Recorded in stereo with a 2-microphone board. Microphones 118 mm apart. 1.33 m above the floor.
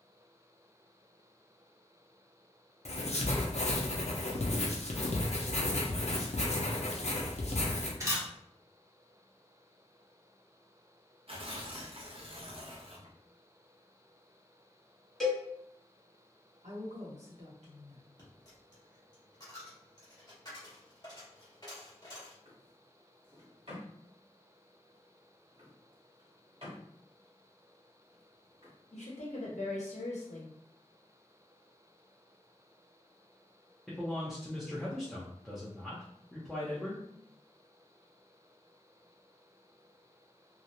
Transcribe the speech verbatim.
I will go, said Doctor Manette. You should think of it very seriously. It belongs to Mister Heatherstone, does it not? Replied Edward.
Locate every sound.
2.9 s writing: 70° left (ahead or behind), 0.6 m
8.0 s a camera shutter: 25° right (ahead or behind), 0.9 m
11.3 s tearing paper: 50° right (ahead or behind), 0.6 m
15.2 s a cowbell: 5° left (ahead or behind), 1.2 m
16.6 s a woman speaking: 75° right (ahead or behind), 1.0 m
18.2 s a dropped coin: 35° left (ahead or behind), 1.0 m
22.4 s a drawer: 50° right (ahead or behind), 1.3 m
28.9 s a woman speaking: 75° left (ahead or behind), 0.9 m
33.9 s a man speaking: centre (ahead or behind), 0.6 m